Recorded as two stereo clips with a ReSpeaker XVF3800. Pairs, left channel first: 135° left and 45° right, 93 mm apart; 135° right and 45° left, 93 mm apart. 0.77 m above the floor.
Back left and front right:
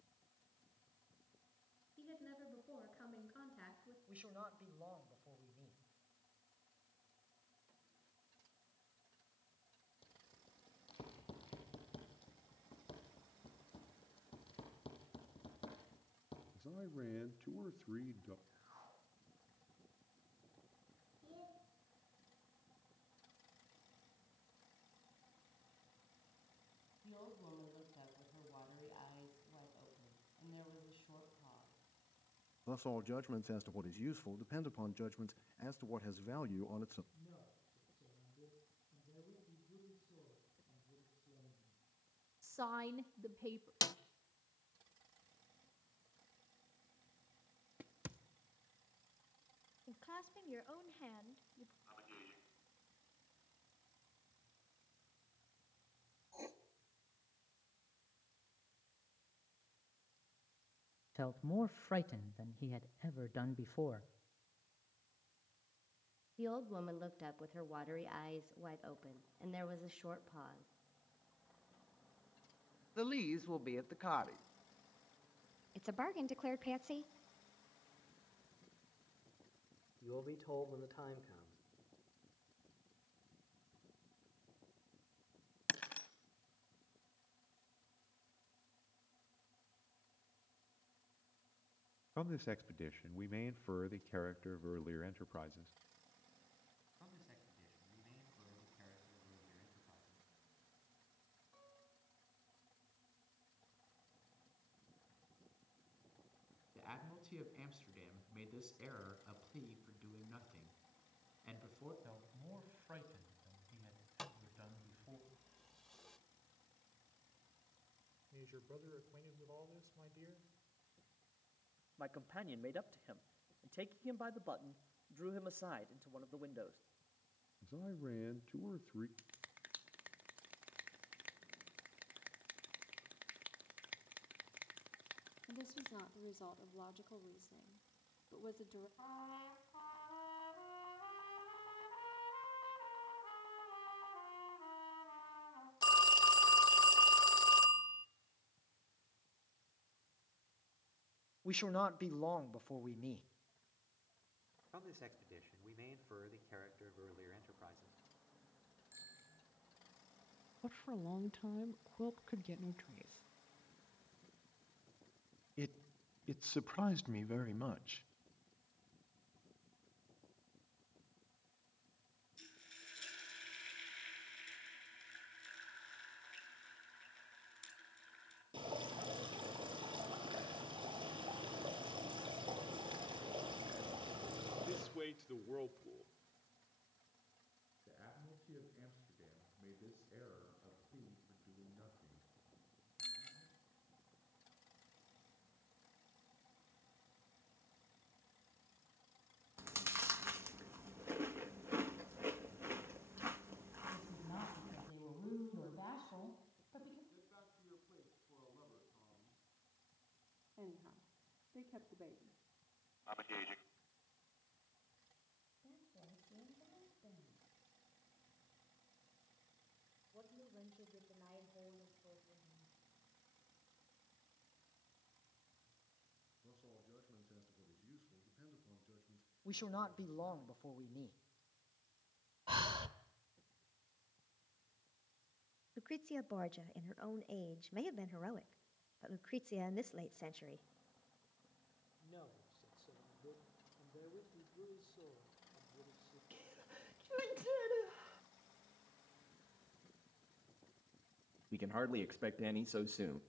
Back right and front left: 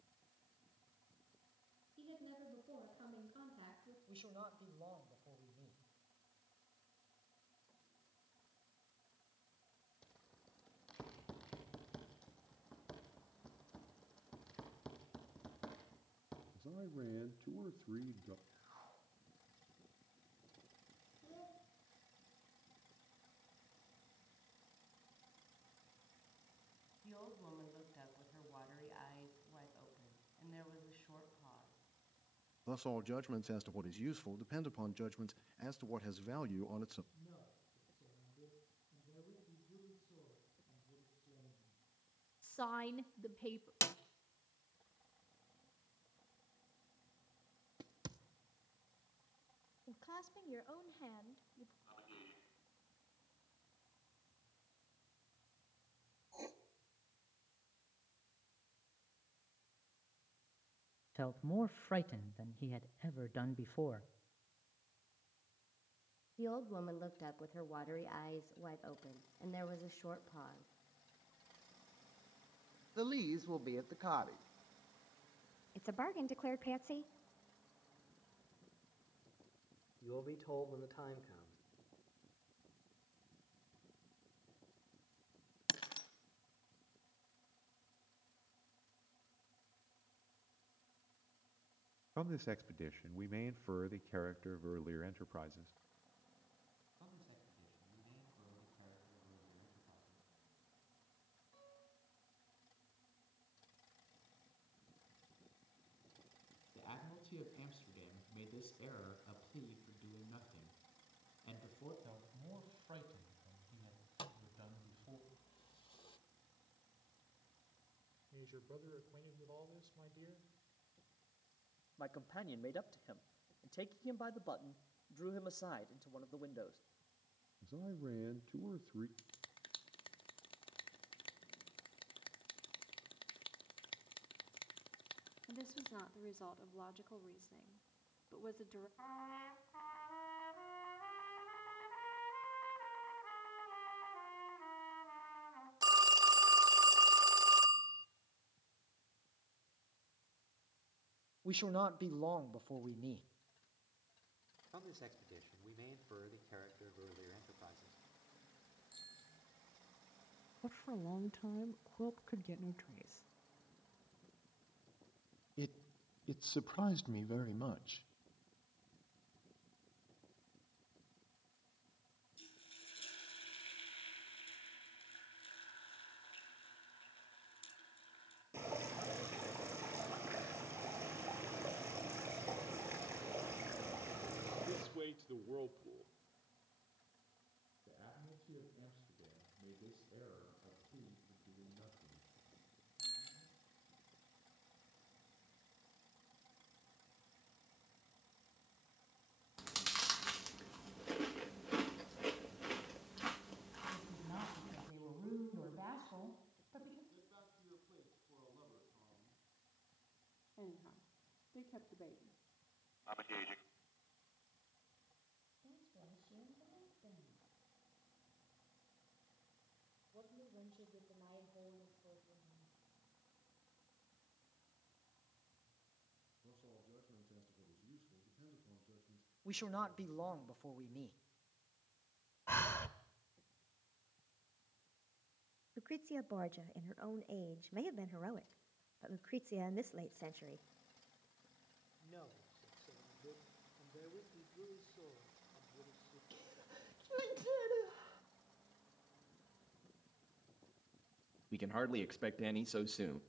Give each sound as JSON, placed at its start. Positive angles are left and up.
{"t": 2.0, "sound": "a woman speaking", "azimuth_deg": 60, "distance_m": 9.0}
{"t": 4.1, "sound": "a man speaking", "azimuth_deg": 30, "distance_m": 3.5}
{"t": 10.0, "sound": "a rattle", "azimuth_deg": 145, "distance_m": 5.0}
{"t": 16.5, "sound": "a man speaking", "azimuth_deg": 45, "distance_m": 1.3}
{"t": 18.5, "sound": "a whoosh", "azimuth_deg": 5, "distance_m": 9.0}
{"t": 21.2, "sound": "a child speaking", "azimuth_deg": -75, "distance_m": 7.5}
{"t": 27.0, "sound": "a woman speaking", "azimuth_deg": 145, "distance_m": 6.5}
{"t": 32.7, "sound": "a man speaking", "azimuth_deg": 125, "distance_m": 0.6}
{"t": 37.1, "sound": "a man speaking", "azimuth_deg": 175, "distance_m": 9.0}
{"t": 42.4, "sound": "a woman speaking", "azimuth_deg": -75, "distance_m": 0.9}
{"t": 43.8, "sound": "a snare drum", "azimuth_deg": 170, "distance_m": 0.6}
{"t": 47.8, "sound": "a crack", "azimuth_deg": 20, "distance_m": 0.9}
{"t": 49.9, "sound": "a woman speaking", "azimuth_deg": -160, "distance_m": 1.4}
{"t": 51.9, "sound": "a man speaking", "azimuth_deg": -155, "distance_m": 7.5}
{"t": 56.3, "sound": "writing", "azimuth_deg": 0, "distance_m": 1.3}
{"t": 61.1, "sound": "a man speaking", "azimuth_deg": 175, "distance_m": 0.5}
{"t": 66.4, "sound": "a woman speaking", "azimuth_deg": -120, "distance_m": 1.1}
{"t": 73.0, "sound": "a woman speaking", "azimuth_deg": 60, "distance_m": 0.8}
{"t": 75.8, "sound": "a woman speaking", "azimuth_deg": -125, "distance_m": 0.8}
{"t": 80.0, "sound": "a man speaking", "azimuth_deg": 180, "distance_m": 2.0}
{"t": 85.7, "sound": "breaking glass", "azimuth_deg": -155, "distance_m": 1.5}
{"t": 92.2, "sound": "a man speaking", "azimuth_deg": 80, "distance_m": 0.5}
{"t": 97.0, "sound": "a man speaking", "azimuth_deg": 35, "distance_m": 5.5}
{"t": 101.5, "sound": "a piano", "azimuth_deg": -130, "distance_m": 9.0}
{"t": 106.8, "sound": "a man speaking", "azimuth_deg": -130, "distance_m": 6.0}
{"t": 112.0, "sound": "a man speaking", "azimuth_deg": 20, "distance_m": 5.5}
{"t": 114.2, "sound": "a thud", "azimuth_deg": -140, "distance_m": 0.8}
{"t": 118.3, "sound": "a man speaking", "azimuth_deg": 5, "distance_m": 3.0}
{"t": 122.0, "sound": "a man speaking", "azimuth_deg": -105, "distance_m": 1.1}
{"t": 127.6, "sound": "a man speaking", "azimuth_deg": 60, "distance_m": 0.7}
{"t": 129.2, "sound": "a finger snap", "azimuth_deg": -120, "distance_m": 0.8}
{"t": 135.5, "sound": "a woman speaking", "azimuth_deg": 150, "distance_m": 1.5}
{"t": 139.0, "sound": "a trumpet", "azimuth_deg": 155, "distance_m": 3.5}
{"t": 145.8, "sound": "a phone ringing", "azimuth_deg": 90, "distance_m": 0.5}
{"t": 151.4, "sound": "a man speaking", "azimuth_deg": 55, "distance_m": 0.8}
{"t": 154.7, "sound": "a man speaking", "azimuth_deg": 10, "distance_m": 2.5}
{"t": 158.9, "sound": "a bicycle bell", "azimuth_deg": 20, "distance_m": 8.0}
{"t": 160.6, "sound": "a woman speaking", "azimuth_deg": -165, "distance_m": 0.8}
{"t": 165.6, "sound": "a man speaking", "azimuth_deg": -155, "distance_m": 0.9}
{"t": 172.4, "sound": "frying", "azimuth_deg": -145, "distance_m": 8.0}
{"t": 178.5, "sound": "dripping", "azimuth_deg": -20, "distance_m": 6.5}
{"t": 184.7, "sound": "a man speaking", "azimuth_deg": 45, "distance_m": 1.4}
{"t": 187.9, "sound": "a man speaking", "azimuth_deg": 25, "distance_m": 8.0}
{"t": 193.0, "sound": "a bicycle bell", "azimuth_deg": -150, "distance_m": 3.0}
{"t": 199.6, "sound": "chewing", "azimuth_deg": -40, "distance_m": 0.5}
{"t": 203.9, "sound": "a woman speaking", "azimuth_deg": 95, "distance_m": 6.0}
{"t": 207.1, "sound": "a man speaking", "azimuth_deg": 80, "distance_m": 8.5}
{"t": 210.6, "sound": "a woman speaking", "azimuth_deg": -100, "distance_m": 2.0}
{"t": 213.1, "sound": "a man speaking", "azimuth_deg": 180, "distance_m": 0.7}
{"t": 215.6, "sound": "a woman speaking", "azimuth_deg": 70, "distance_m": 4.5}
{"t": 220.1, "sound": "a woman speaking", "azimuth_deg": 30, "distance_m": 4.0}
{"t": 226.4, "sound": "a man speaking", "azimuth_deg": 40, "distance_m": 8.5}
{"t": 229.4, "sound": "a man speaking", "azimuth_deg": 130, "distance_m": 1.0}
{"t": 232.5, "sound": "breathing", "azimuth_deg": -70, "distance_m": 1.3}
{"t": 235.8, "sound": "a woman speaking", "azimuth_deg": 60, "distance_m": 0.8}
{"t": 242.0, "sound": "a man speaking", "azimuth_deg": 150, "distance_m": 2.5}
{"t": 246.3, "sound": "a sneeze", "azimuth_deg": 20, "distance_m": 0.7}
{"t": 251.5, "sound": "a man speaking", "azimuth_deg": -50, "distance_m": 0.9}